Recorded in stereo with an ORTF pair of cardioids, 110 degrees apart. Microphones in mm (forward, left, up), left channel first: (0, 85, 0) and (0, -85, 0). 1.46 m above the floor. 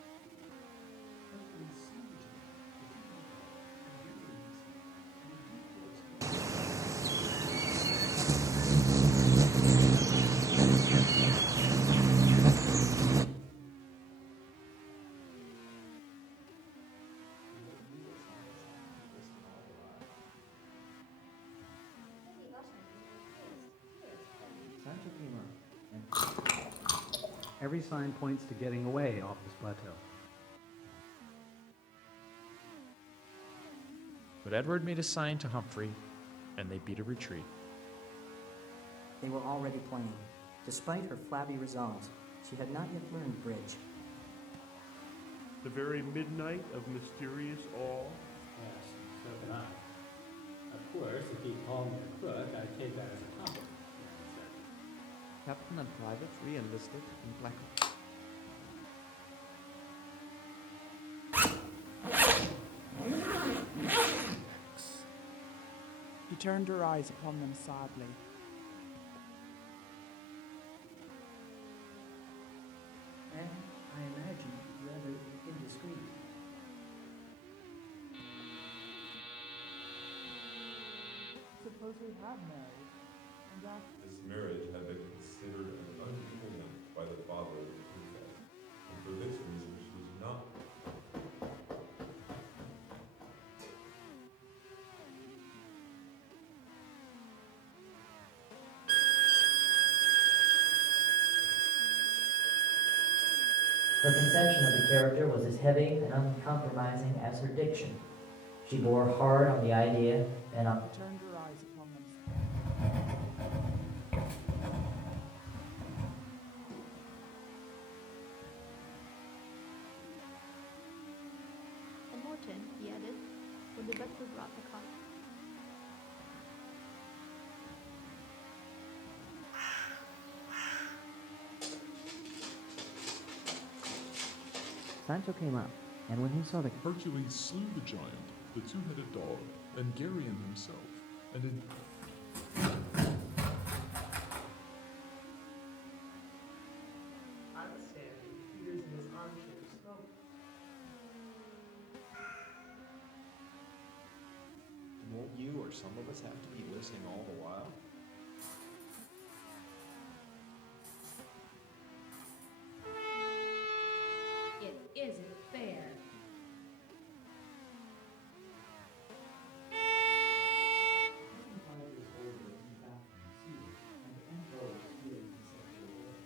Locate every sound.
1.3 s a man speaking: 5° left, 9.5 m
6.2 s a bird: 20° right, 0.7 m
17.5 s a man speaking: 45° right, 9.5 m
22.2 s a woman speaking: 20° right, 7 m
24.8 s a man speaking: 45° right, 1.7 m
26.1 s chewing: 25° left, 2 m
27.6 s a man speaking: 5° left, 1.0 m
34.5 s a man speaking: 5° right, 0.7 m
39.2 s a man speaking: 20° right, 1.7 m
45.6 s a man speaking: 10° left, 1.3 m
48.6 s a man speaking: 30° left, 3.5 m
53.5 s a splash: 45° left, 2 m
55.5 s a man speaking: 60° left, 1.0 m
57.8 s a clap: 30° left, 0.5 m
61.3 s a zipper: 10° right, 2.0 m
64.5 s whispering: 30° right, 0.8 m
66.3 s a woman speaking: 50° left, 0.5 m
73.3 s a man speaking: 15° right, 2.5 m
78.1 s a buzzer: 5° right, 4 m
81.6 s a woman speaking: 30° right, 1.1 m
84.0 s a man speaking: 60° right, 6.5 m
90.5 s running footsteps: 5° left, 6.5 m
93.6 s dishes clattering: 15° right, 8.5 m
98.9 s a violin: 55° right, 0.6 m
104.0 s a man speaking: 10° right, 6.5 m
110.8 s a woman speaking: 25° right, 1.2 m
112.3 s writing: 5° left, 8 m
116.7 s a snare drum: 5° left, 8.5 m
122.1 s a woman speaking: 5° left, 1.5 m
123.9 s a finger snap: 25° right, 0.8 m
129.5 s a bird: 45° right, 2 m
131.6 s running footsteps: straight ahead, 8.5 m
135.0 s a man speaking: 10° right, 0.6 m
136.8 s a man speaking: 35° left, 1.3 m
141.7 s tearing paper: 10° right, 8.5 m
147.5 s a woman speaking: 15° left, 6.5 m
152.1 s a cat meowing: 15° left, 6.5 m
155.0 s a man speaking: 35° right, 2.5 m
158.4 s cutlery clinking: 25° right, 6 m
162.8 s a trumpet: 40° right, 7.5 m
164.6 s a woman speaking: 65° left, 2 m
169.7 s a violin: 35° right, 1.4 m
171.2 s a man speaking: 30° right, 5 m